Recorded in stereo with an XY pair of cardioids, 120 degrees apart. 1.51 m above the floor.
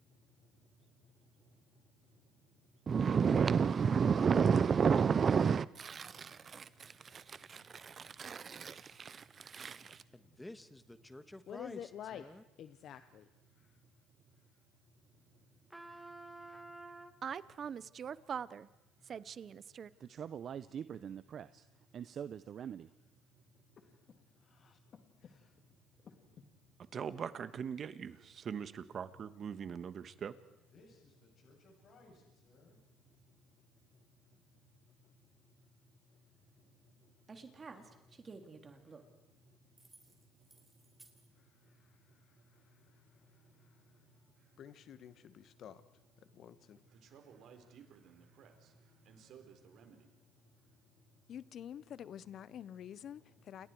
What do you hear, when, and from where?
2.9 s snoring: 35° right, 0.6 m
5.8 s tearing paper: 35° right, 0.8 m
10.1 s a man speaking: 10° left, 1.5 m
11.5 s a woman speaking: 60° left, 1.0 m
15.7 s a trumpet: 10° right, 1.9 m
17.2 s a woman speaking: 40° right, 0.8 m
20.0 s a man speaking: 45° right, 0.7 m
23.8 s breathing: 45° left, 2 m
26.8 s a man speaking: 40° right, 1.4 m
30.4 s a man speaking: 50° left, 8.5 m
37.3 s a woman speaking: 30° right, 3 m
39.8 s keys jangling: 15° right, 4 m
44.6 s a man speaking: 55° left, 1.5 m
46.9 s a man speaking: 60° right, 4.5 m
51.3 s a woman speaking: 55° left, 0.9 m